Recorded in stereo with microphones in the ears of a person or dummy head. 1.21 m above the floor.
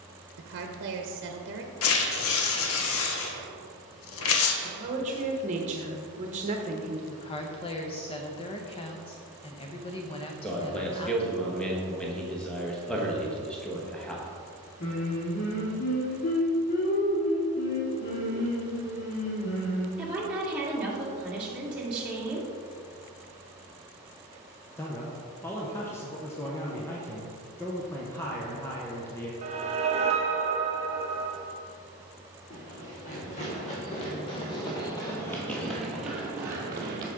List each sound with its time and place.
0.4 s a woman speaking: 65° right (ahead or behind), 0.9 m
1.8 s tearing paper: 70° left (ahead or behind), 1.1 m
4.6 s a woman speaking: 35° right (ahead or behind), 1.0 m
7.1 s a woman speaking: 20° left (ahead or behind), 0.9 m
10.4 s a man speaking: 5° left (ahead or behind), 1.1 m
14.8 s singing: 35° left (ahead or behind), 1.4 m
20.0 s a woman speaking: 10° right (ahead or behind), 2 m
24.8 s a man speaking: 15° left (ahead or behind), 0.9 m
29.4 s a whoosh: 30° right (ahead or behind), 0.8 m
32.5 s running footsteps: 50° left (ahead or behind), 2.5 m; by 37.1 s 35° right (ahead or behind), 1.5 m